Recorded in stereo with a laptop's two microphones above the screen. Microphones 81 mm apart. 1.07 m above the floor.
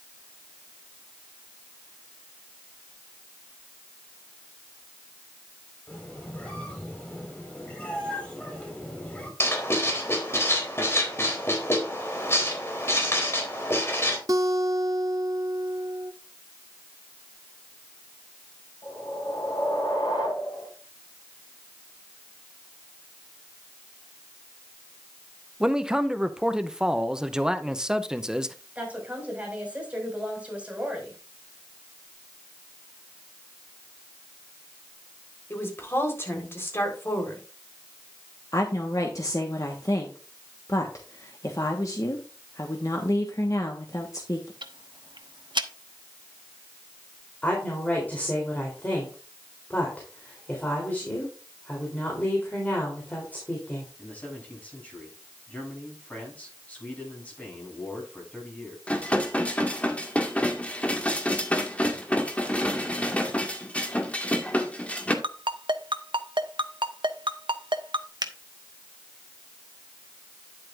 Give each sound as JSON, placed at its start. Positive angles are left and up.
{"t": 5.9, "sound": "a squeak", "side_deg": 15, "distance_m": 4.5}
{"t": 9.4, "sound": "writing", "side_deg": 30, "distance_m": 3.5}
{"t": 14.3, "sound": "a guitar", "side_deg": -45, "distance_m": 0.9}
{"t": 18.8, "sound": "a whoosh", "side_deg": 70, "distance_m": 5.0}
{"t": 25.6, "sound": "a man speaking", "side_deg": -10, "distance_m": 0.6}
{"t": 28.8, "sound": "a woman speaking", "side_deg": -15, "distance_m": 5.5}
{"t": 35.5, "sound": "a woman speaking", "side_deg": 30, "distance_m": 4.0}
{"t": 38.5, "sound": "a woman speaking", "side_deg": 45, "distance_m": 1.2}
{"t": 44.6, "sound": "ticking", "side_deg": -70, "distance_m": 0.8}
{"t": 47.4, "sound": "a woman speaking", "side_deg": 20, "distance_m": 3.5}
{"t": 54.0, "sound": "a man speaking", "side_deg": 15, "distance_m": 7.5}
{"t": 58.9, "sound": "dishes clattering", "side_deg": 15, "distance_m": 1.9}
{"t": 65.2, "sound": "a ringtone", "side_deg": -80, "distance_m": 0.7}
{"t": 68.2, "sound": "a finger snap", "side_deg": -55, "distance_m": 1.1}